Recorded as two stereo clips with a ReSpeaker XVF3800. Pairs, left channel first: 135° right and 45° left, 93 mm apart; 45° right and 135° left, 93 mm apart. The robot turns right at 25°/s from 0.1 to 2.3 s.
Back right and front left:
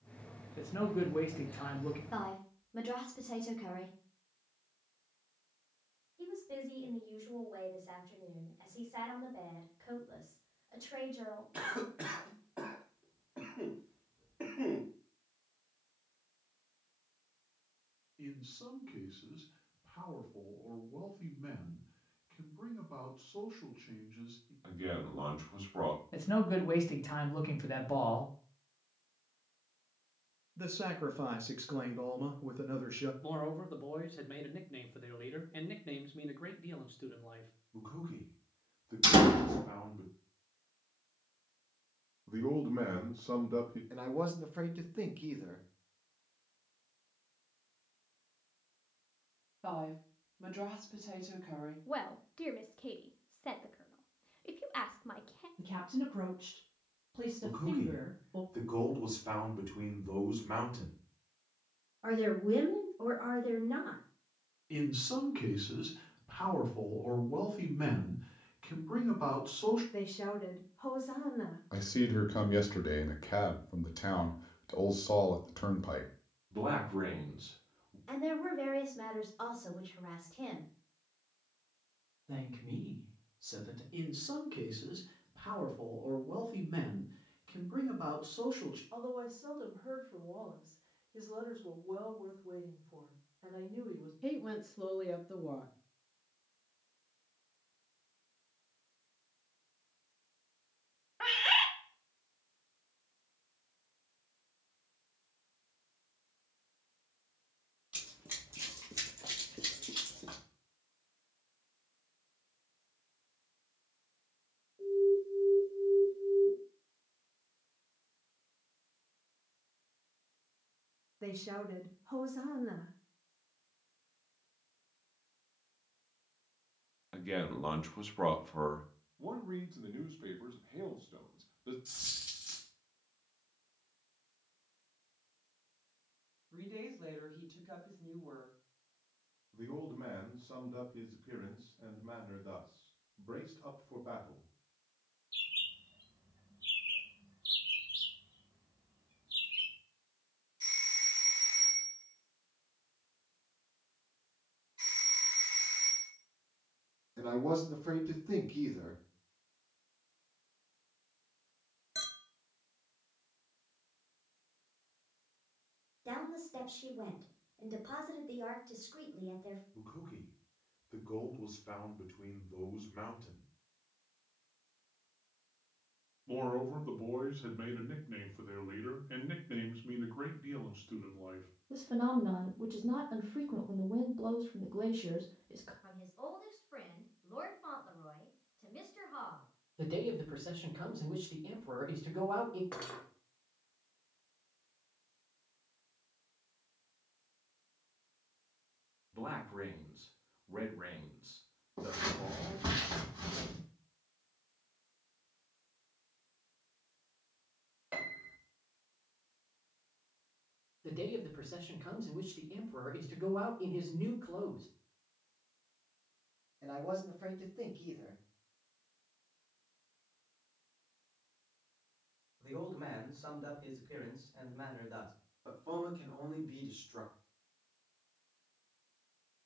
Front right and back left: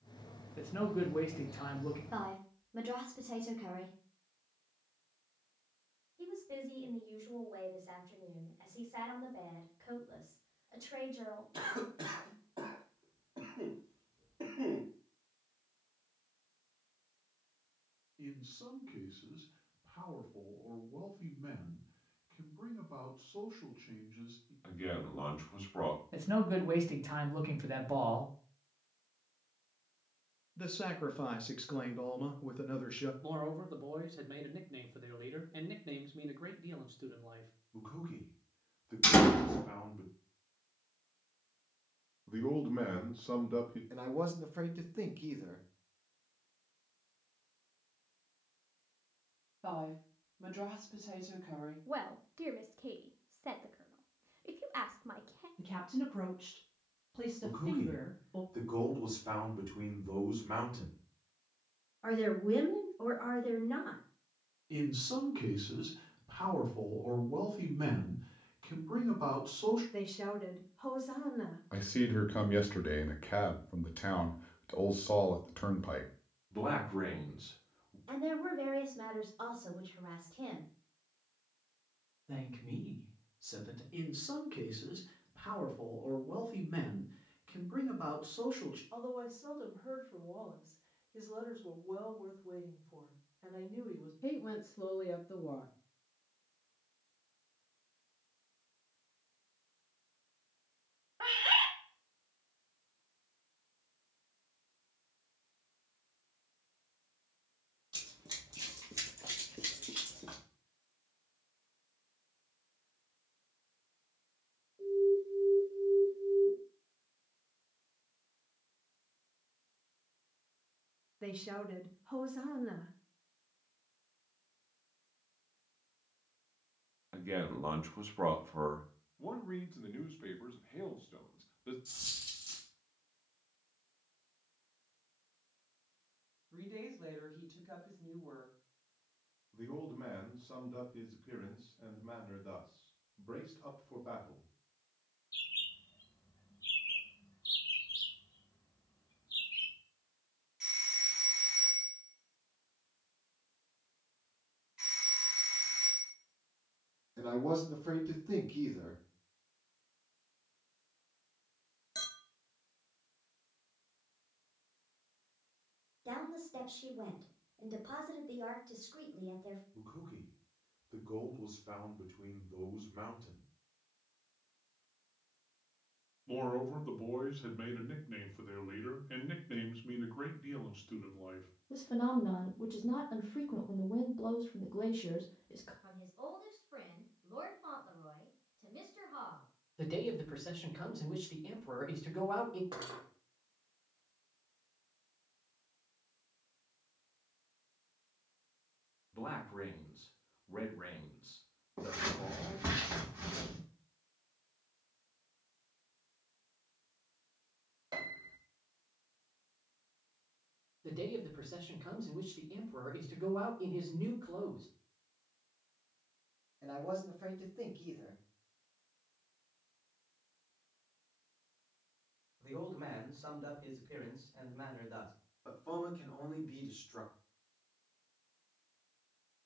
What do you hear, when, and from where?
0.6 s a man speaking: 105° right, 0.8 m; by 2.0 s 70° right, 0.8 m
2.1 s a woman speaking: 160° left, 0.9 m; by 4.0 s 165° left, 0.9 m
6.2 s a woman speaking: 90° left, 3 m
11.5 s a cough: 120° left, 1.6 m
18.2 s a man speaking: 125° left, 1.8 m
24.6 s a man speaking: 25° left, 1.6 m
26.1 s a man speaking: straight behind, 1.0 m
30.6 s a man speaking: 20° left, 0.5 m
33.2 s a man speaking: 160° left, 0.7 m
37.7 s a man speaking: 60° left, 1.5 m
39.0 s a door slam: 20° left, 2 m
42.3 s a man speaking: 70° left, 0.6 m
43.9 s a man speaking: 100° left, 0.6 m
49.6 s a woman speaking: 115° left, 1.1 m
51.9 s a woman speaking: 165° left, 0.5 m
55.6 s a woman speaking: 55° left, 1.0 m
57.4 s a man speaking: 100° left, 2 m
62.0 s a woman speaking: 30° left, 2 m
64.7 s a man speaking: 120° left, 2 m
69.9 s a woman speaking: 140° right, 0.9 m
71.7 s a man speaking: 110° right, 0.7 m
76.5 s a man speaking: 40° left, 1.2 m
78.1 s a woman speaking: 140° left, 1.9 m
82.3 s a woman speaking: 80° left, 1.8 m
83.9 s a man speaking: 70° left, 1.8 m
88.9 s a woman speaking: 80° left, 2.5 m
94.2 s a woman speaking: 45° right, 0.5 m
101.2 s a bird: 140° left, 0.7 m
107.9 s running footsteps: 115° left, 1.3 m; by 110.4 s 60° left, 1.7 m
114.8 s an alarm: 60° left, 1.9 m
121.2 s a woman speaking: 65° left, 0.8 m
127.1 s a man speaking: 135° left, 0.5 m
129.2 s a man speaking: 25° left, 0.8 m
131.8 s a dropped coin: 120° left, 2 m
136.5 s a woman speaking: 85° left, 3 m
139.5 s a man speaking: 55° left, 1.2 m
145.3 s a bird: 5° left, 1.0 m
150.6 s a doorbell: 55° left, 2 m
157.2 s a man speaking: 95° left, 3 m
161.9 s a clink: 5° right, 0.5 m
166.1 s a woman speaking: 95° left, 2.5 m
169.7 s a man speaking: 155° left, 1.9 m
176.3 s a man speaking: 40° left, 1.2 m
181.7 s a woman speaking: straight ahead, 0.7 m
185.8 s a woman speaking: 150° left, 2 m
189.8 s a man speaking: 45° left, 2.5 m
192.7 s cutlery clinking: 150° left, 1.3 m
199.1 s a man speaking: 5° left, 1.1 m
201.8 s scissors: 70° left, 2.5 m
207.9 s a piano: 115° left, 0.8 m
210.8 s a man speaking: 105° left, 2 m
216.6 s a man speaking: 80° left, 1.8 m
222.4 s a man speaking: 85° left, 3 m
225.4 s a man speaking: 30° left, 2 m